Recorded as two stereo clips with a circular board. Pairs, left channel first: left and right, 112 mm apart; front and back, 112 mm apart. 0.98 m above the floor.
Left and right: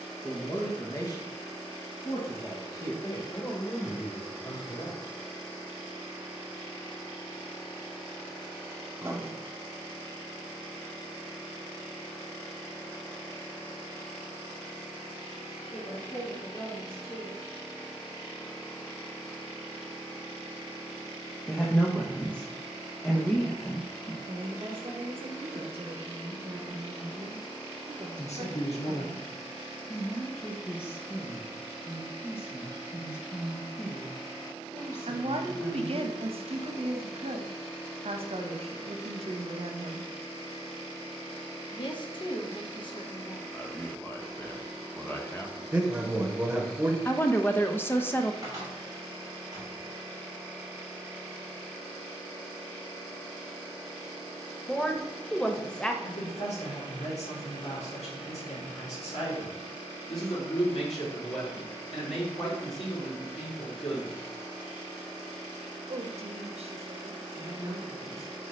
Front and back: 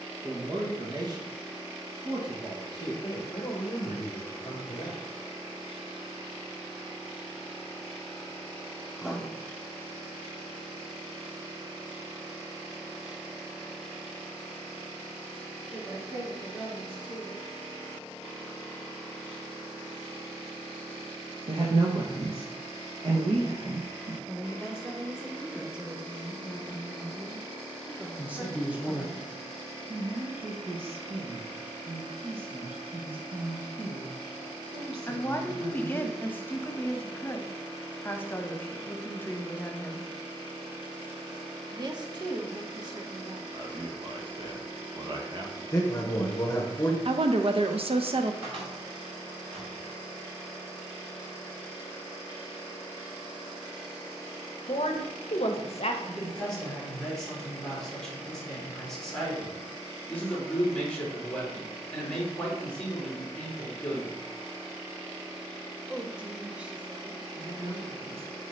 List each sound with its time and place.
0.2 s a man speaking: 135° left, 1.4 m
3.0 s a man speaking: 35° left, 3 m
9.0 s writing: 100° right, 0.8 m
15.7 s a woman speaking: 110° left, 3 m
21.5 s a woman speaking: 165° left, 0.8 m
24.3 s a woman speaking: 105° right, 0.9 m
28.2 s a man speaking: 100° left, 1.3 m
29.9 s a woman speaking: 155° left, 1.4 m
35.1 s a woman speaking: 70° right, 0.8 m
41.7 s a woman speaking: 130° left, 1.0 m
43.5 s a man speaking: 155° left, 1.2 m
45.7 s a man speaking: 35° right, 0.9 m
47.0 s a woman speaking: 155° left, 0.6 m
48.4 s a cupboard door: 150° right, 3 m
54.7 s a woman speaking: 10° left, 0.8 m
56.0 s a woman speaking: 85° left, 2.5 m
60.1 s a man speaking: 80° left, 3 m
65.9 s a woman speaking: 100° right, 0.9 m
67.3 s a woman speaking: 145° right, 1.9 m